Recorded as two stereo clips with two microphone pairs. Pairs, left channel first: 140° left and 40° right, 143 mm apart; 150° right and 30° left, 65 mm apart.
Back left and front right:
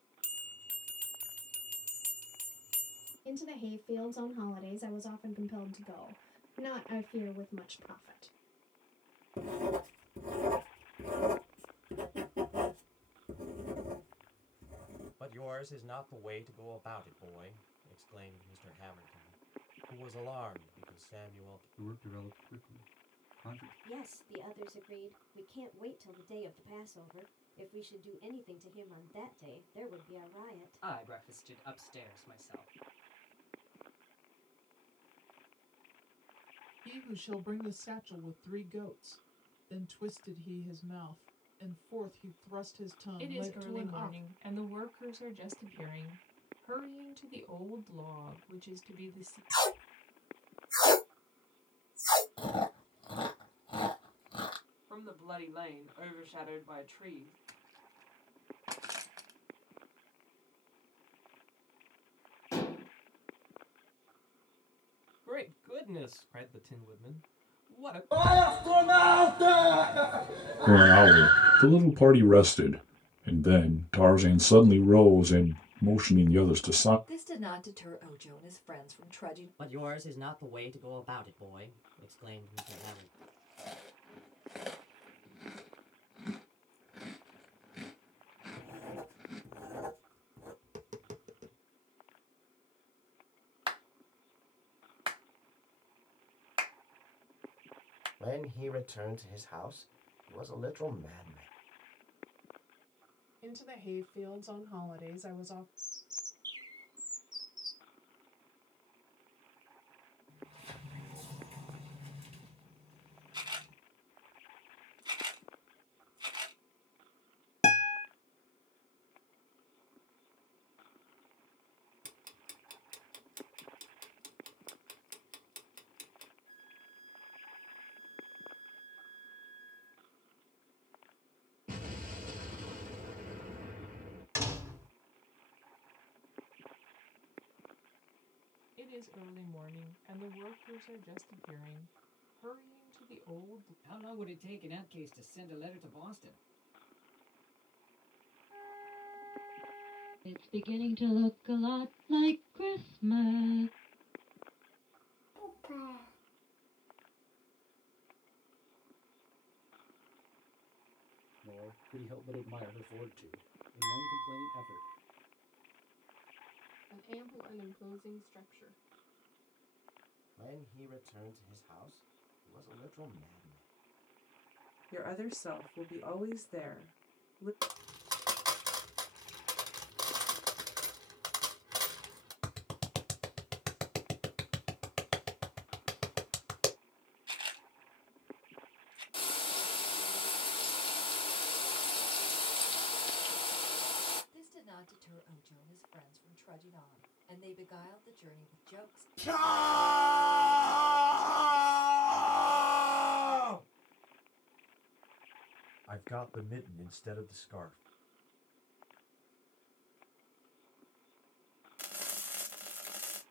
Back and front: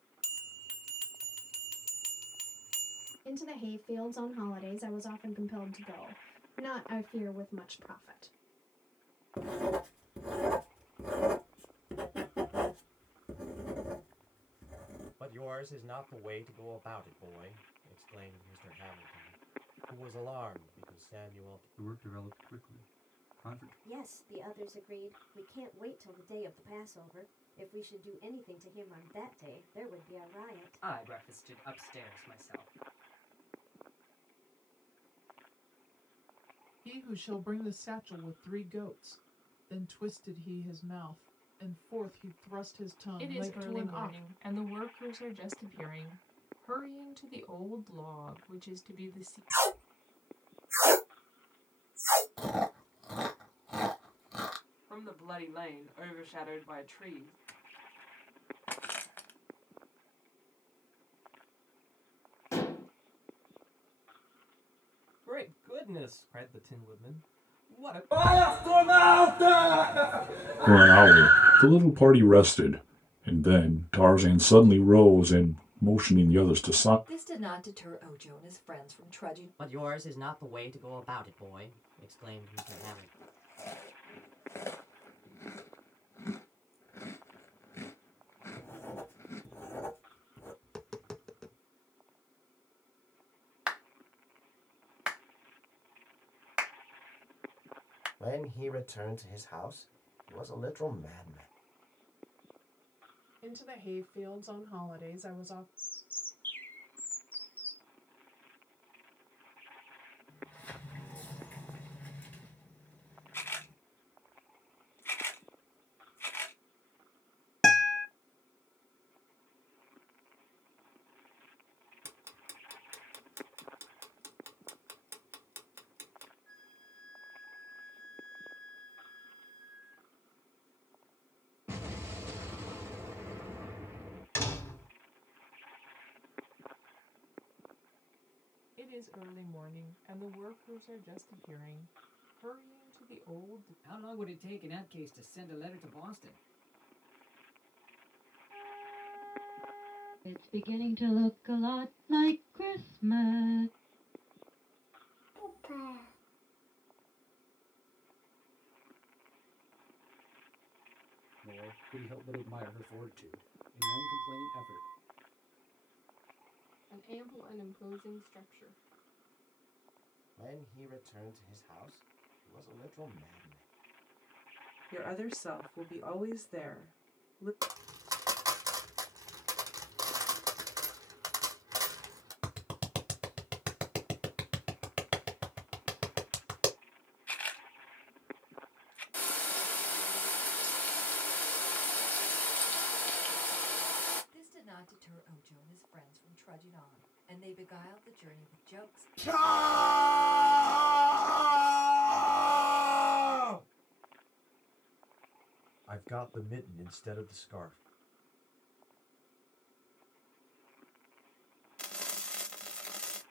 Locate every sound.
0.2 s a bell: 50° right, 1.8 m
3.2 s a woman speaking: 150° left, 1.2 m
9.4 s writing: 50° right, 1.4 m
15.2 s a man speaking: 50° left, 1.0 m
21.8 s a man speaking: 170° right, 2 m
23.9 s a woman speaking: 5° right, 1.7 m
30.8 s a man speaking: 175° right, 1.8 m
36.9 s a woman speaking: 35° right, 1.8 m
43.2 s a woman speaking: 55° right, 2 m
49.5 s tape being pulled: 85° left, 0.6 m
52.4 s chewing: 130° left, 1.1 m
54.9 s a woman speaking: 65° right, 2 m
57.5 s crushing: 100° right, 0.5 m
62.5 s dishes clattering: 160° right, 0.9 m
65.3 s a man speaking: 30° left, 1.2 m
68.1 s a scream: 5° right, 1.2 m
70.7 s a man speaking: 15° left, 1.7 m
77.1 s a woman speaking: 170° left, 1.5 m
79.6 s a man speaking: 45° right, 1.9 m
82.6 s chewing: 130° right, 0.6 m
88.6 s writing: 110° right, 1.1 m
90.6 s tapping: 75° right, 0.5 m
93.7 s a clap: 40° right, 0.8 m
98.2 s a man speaking: 115° right, 1.3 m
103.4 s a woman speaking: 15° left, 1.3 m
105.8 s a bird: 100° right, 0.6 m
110.3 s a sliding door: 80° right, 1.3 m
113.3 s a camera shutter: 95° right, 0.9 m
117.6 s a guitar: 135° left, 0.5 m
122.0 s ticking: 25° right, 0.6 m
126.5 s a flute: 140° left, 1.2 m
131.7 s an explosion: 25° right, 1.3 m
134.3 s a door slam: 110° right, 1.1 m
138.8 s a woman speaking: 15° left, 1.4 m
143.8 s a man speaking: 30° right, 1.4 m
148.5 s a flute: 10° right, 2 m
150.2 s singing: 10° right, 1.0 m
155.3 s a child speaking: 170° right, 0.8 m
161.4 s a man speaking: 60° right, 1.4 m
163.8 s a clink: 10° left, 0.5 m
166.9 s a woman speaking: straight behind, 1.5 m
170.4 s a man speaking: 45° right, 2 m
174.9 s a woman speaking: 160° left, 1.3 m
177.6 s a dropped coin: 20° left, 0.6 m
182.4 s a clap: 65° left, 0.9 m
187.3 s a camera shutter: 90° right, 0.6 m
189.1 s frying: 160° left, 0.8 m
194.3 s a woman speaking: 175° left, 1.9 m
199.2 s a scream: 170° right, 1.0 m
205.9 s a man speaking: 85° left, 1.2 m
211.8 s frying: 105° right, 0.7 m